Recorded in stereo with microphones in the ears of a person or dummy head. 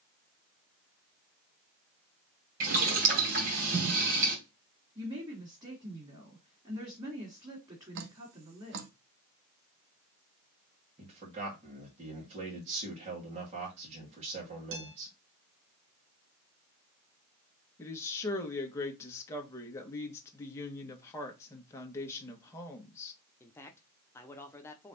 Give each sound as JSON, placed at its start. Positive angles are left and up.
{"t": 2.6, "sound": "boiling", "side_deg": -50, "distance_m": 2.5}
{"t": 5.0, "sound": "a woman speaking", "side_deg": -25, "distance_m": 1.8}
{"t": 8.0, "sound": "dripping", "side_deg": -65, "distance_m": 0.8}
{"t": 11.0, "sound": "a man speaking", "side_deg": -35, "distance_m": 1.8}
{"t": 14.7, "sound": "a guitar", "side_deg": -60, "distance_m": 1.2}
{"t": 17.8, "sound": "a woman speaking", "side_deg": 15, "distance_m": 1.1}
{"t": 23.4, "sound": "a man speaking", "side_deg": 15, "distance_m": 0.6}